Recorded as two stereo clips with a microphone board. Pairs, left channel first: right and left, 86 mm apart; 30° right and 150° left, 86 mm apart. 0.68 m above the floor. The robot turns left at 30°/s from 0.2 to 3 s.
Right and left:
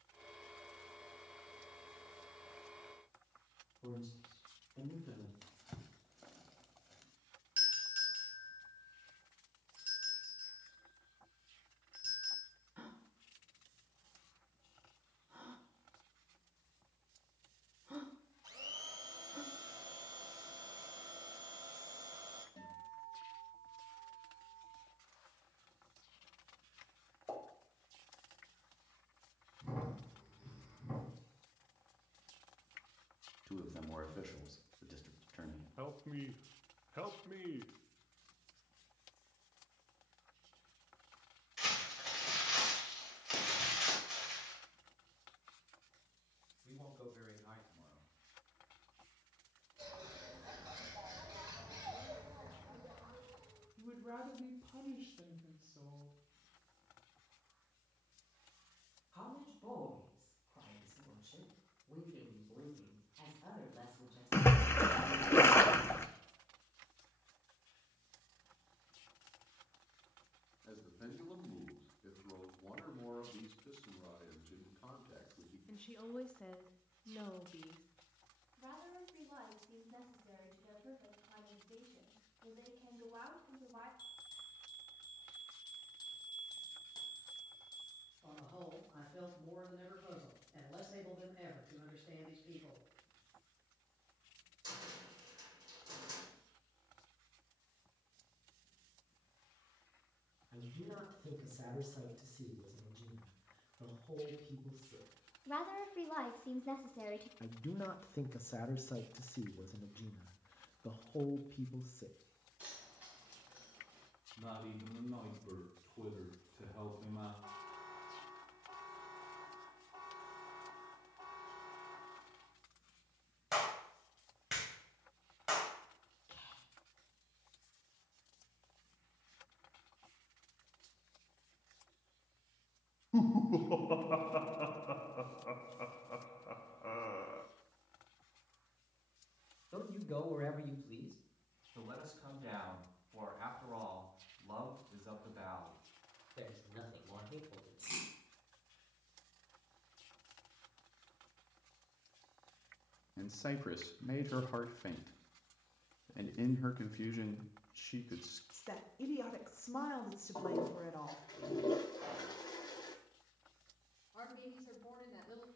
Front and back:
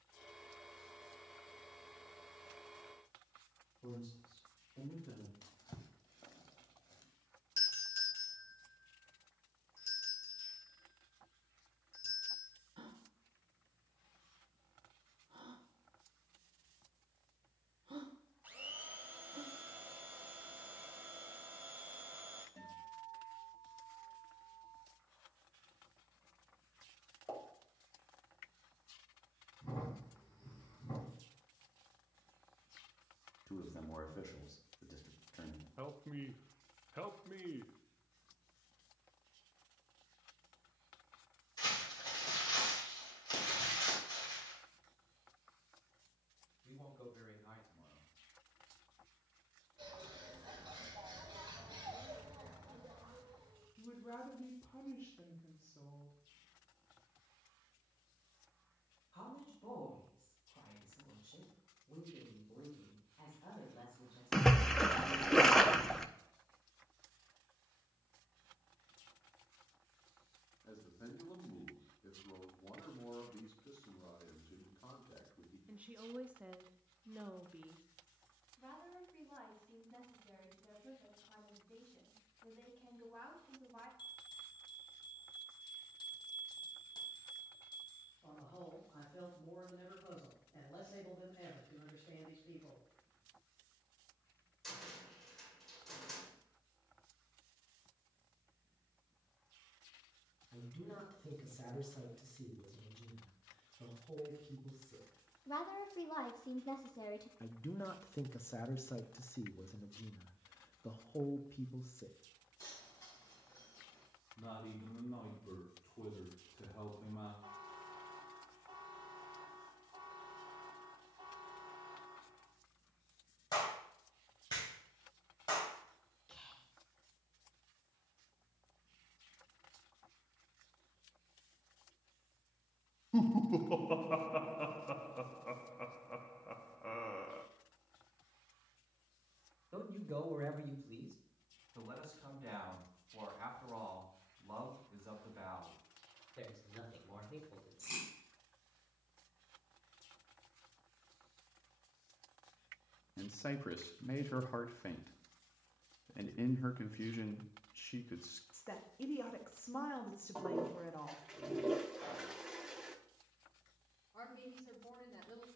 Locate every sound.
3.8 s a man speaking: 5° left, 2.5 m
5.4 s a drawer: straight ahead, 0.8 m
7.6 s a doorbell: 20° left, 2.5 m
12.8 s a gasp: 160° left, 0.6 m
18.4 s a blender: 85° left, 0.6 m
22.6 s a guitar: 80° right, 2.0 m
27.3 s a pop: 30° left, 2.5 m
29.6 s a crack: 15° left, 3.5 m
33.5 s a man speaking: 10° right, 1.2 m
35.8 s a man speaking: 110° left, 0.5 m
41.6 s crumpling: 5° left, 3 m
46.6 s a man speaking: 25° left, 4 m
49.8 s a bird: 125° left, 1.9 m
53.8 s a woman speaking: 25° left, 1.2 m
59.1 s a woman speaking: straight ahead, 3 m
64.3 s a splash: 110° right, 0.5 m
70.6 s a man speaking: 15° right, 1.7 m
75.7 s a woman speaking: 155° right, 0.6 m
78.6 s a woman speaking: 45° left, 3.5 m
84.0 s a bell: 60° right, 1.5 m
88.2 s a man speaking: 15° left, 3.5 m
94.6 s a cupboard door: 55° left, 2 m
100.5 s a man speaking: 50° left, 4.5 m
105.5 s a woman speaking: 30° right, 0.8 m
107.4 s a man speaking: 60° right, 0.6 m
112.6 s keys jangling: 20° left, 3.5 m
114.4 s a man speaking: 15° left, 1.7 m
117.4 s a buzzer: 130° left, 1.4 m
123.5 s a clap: 5° left, 3 m
126.3 s whispering: 100° right, 0.8 m
133.1 s laughter: 100° right, 0.6 m
139.7 s a man speaking: 155° right, 1.3 m
141.8 s a man speaking: 90° left, 2.5 m
146.4 s a man speaking: 55° left, 1.7 m
147.8 s a crack: 20° left, 4.5 m
153.2 s a man speaking: 75° right, 0.6 m
158.5 s a woman speaking: 70° right, 0.9 m
160.3 s a toilet flushing: 130° right, 0.6 m
162.0 s a pop: 55° left, 4 m
164.1 s a woman speaking: 65° right, 1.6 m